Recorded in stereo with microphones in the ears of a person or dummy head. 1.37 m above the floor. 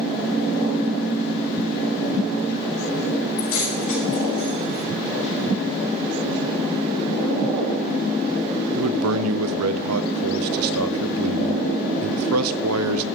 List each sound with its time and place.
3.4 s keys jangling: 50° left (ahead or behind), 4.5 m
8.8 s a man speaking: 80° right, 0.7 m